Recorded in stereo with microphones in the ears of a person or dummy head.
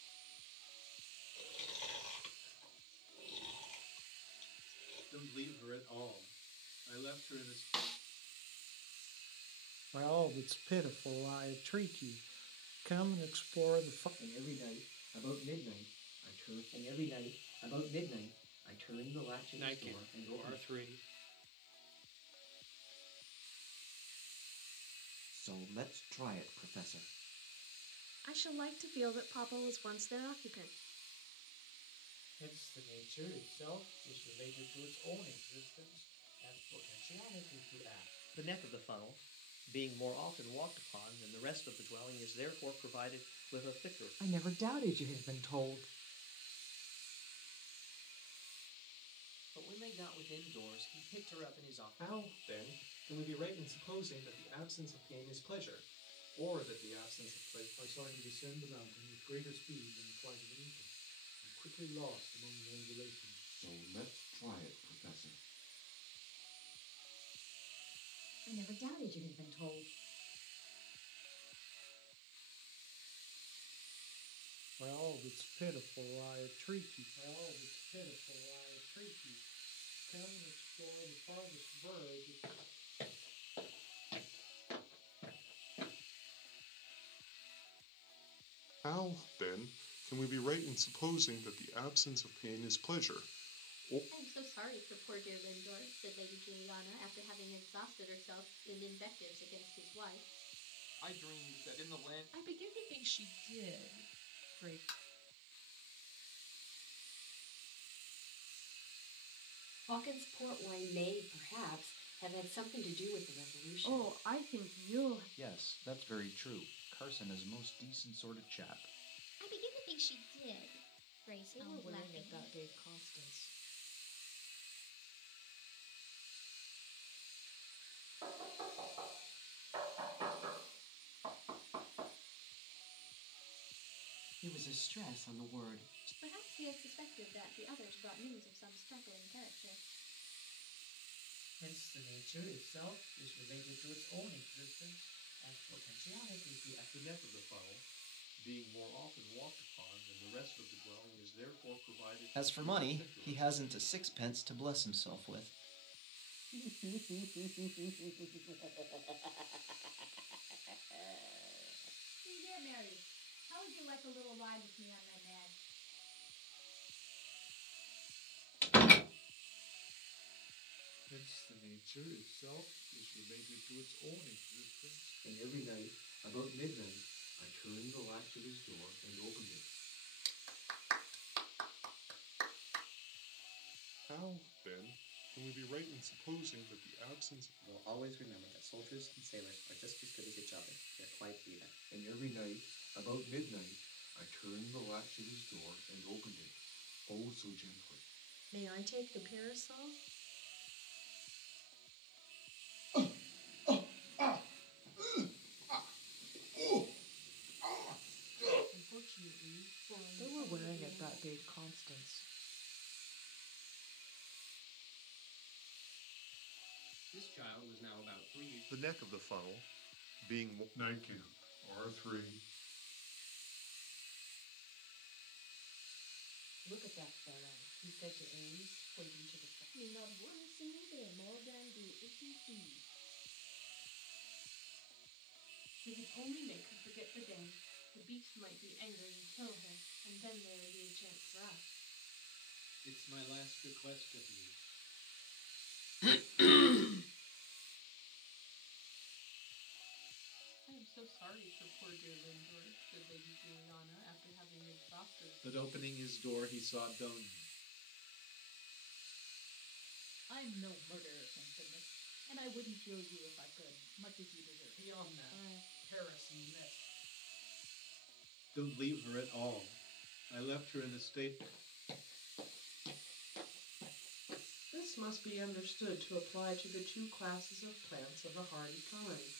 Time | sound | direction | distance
1.4 | chewing | 45° left (ahead or behind) | 3 m
5.1 | a man speaking | 35° left (ahead or behind) | 2.5 m
7.7 | a snare drum | 5° left (ahead or behind) | 0.7 m
9.9 | a man speaking | 70° right (ahead or behind) | 0.6 m
14.2 | a man speaking | 50° left (ahead or behind) | 1.6 m
16.7 | a man speaking | 35° left (ahead or behind) | 1.7 m
19.6 | a man speaking | 40° right (ahead or behind) | 0.7 m
25.3 | a man speaking | 50° right (ahead or behind) | 0.6 m
28.2 | a woman speaking | 60° right (ahead or behind) | 0.6 m
32.4 | a man speaking | 50° left (ahead or behind) | 4 m
38.4 | a man speaking | 45° left (ahead or behind) | 0.7 m
44.2 | a woman speaking | 20° right (ahead or behind) | 0.6 m
49.5 | a man speaking | 25° left (ahead or behind) | 1.7 m
52.0 | a man speaking | 35° left (ahead or behind) | 3.5 m
57.8 | a man speaking | 30° left (ahead or behind) | 3.5 m
63.5 | a man speaking | 55° left (ahead or behind) | 1.8 m
68.5 | a woman speaking | 60° left (ahead or behind) | 2.5 m
74.8 | a man speaking | 60° right (ahead or behind) | 0.7 m
77.2 | a man speaking | 45° left (ahead or behind) | 4 m
82.4 | footsteps | 40° left (ahead or behind) | 3 m
88.8 | a man speaking | 20° left (ahead or behind) | 0.5 m
94.1 | a woman speaking | 70° left (ahead or behind) | 2 m
101.0 | a man speaking | 20° left (ahead or behind) | 1.9 m
102.3 | a woman speaking | 60° right (ahead or behind) | 1.0 m
104.9 | tapping | 45° left (ahead or behind) | 3 m
109.9 | a woman speaking | 40° left (ahead or behind) | 2 m
113.8 | a woman speaking | 65° right (ahead or behind) | 0.6 m
115.4 | a man speaking | 10° left (ahead or behind) | 0.8 m
119.4 | a woman speaking | 45° left (ahead or behind) | 0.8 m
121.5 | a woman speaking | 40° left (ahead or behind) | 1.0 m
128.2 | knocking | 20° right (ahead or behind) | 0.9 m
134.4 | a woman speaking | 15° left (ahead or behind) | 1.5 m
136.2 | a woman speaking | 60° left (ahead or behind) | 2 m
141.6 | a man speaking | 70° left (ahead or behind) | 2.5 m
146.9 | a man speaking | 45° left (ahead or behind) | 2 m
152.3 | a man speaking | 35° right (ahead or behind) | 0.9 m
156.5 | laughter | 5° right (ahead or behind) | 0.8 m
162.2 | a woman speaking | 55° left (ahead or behind) | 1.6 m
168.6 | a door slam | 15° left (ahead or behind) | 1.2 m
171.1 | a man speaking | 55° left (ahead or behind) | 1.4 m
175.2 | a man speaking | 45° left (ahead or behind) | 3 m
180.2 | a clap | 65° right (ahead or behind) | 1.6 m
184.1 | a man speaking | 35° right (ahead or behind) | 0.6 m
187.6 | a man speaking | 50° right (ahead or behind) | 1.2 m
191.9 | a man speaking | 60° left (ahead or behind) | 2.5 m
198.5 | a woman speaking | 65° right (ahead or behind) | 1.1 m
202.9 | a shout | 35° right (ahead or behind) | 1.5 m
208.7 | a woman speaking | 35° left (ahead or behind) | 3.5 m
210.2 | a woman speaking | 20° right (ahead or behind) | 0.5 m
217.1 | a man speaking | 55° left (ahead or behind) | 4 m
218.7 | a man speaking | 70° right (ahead or behind) | 0.5 m
220.8 | a man speaking | 85° left | 1.6 m
226.7 | a woman speaking | 45° left (ahead or behind) | 2.5 m
229.7 | a woman speaking | 35° left (ahead or behind) | 0.8 m
235.8 | a woman speaking | 45° left (ahead or behind) | 2.0 m
242.8 | a man speaking | 45° left (ahead or behind) | 2.0 m
246.0 | throat clearing | 70° left (ahead or behind) | 0.7 m
250.7 | a woman speaking | 30° left (ahead or behind) | 2.5 m
255.4 | a man speaking | 50° left (ahead or behind) | 1.3 m
260.3 | a woman speaking | 20° right (ahead or behind) | 1.1 m
264.8 | a man speaking | 85° left | 1.7 m
268.6 | a man speaking | 55° left (ahead or behind) | 2 m
271.4 | footsteps | 20° left (ahead or behind) | 2.5 m
274.7 | a woman speaking | 80° left | 1.8 m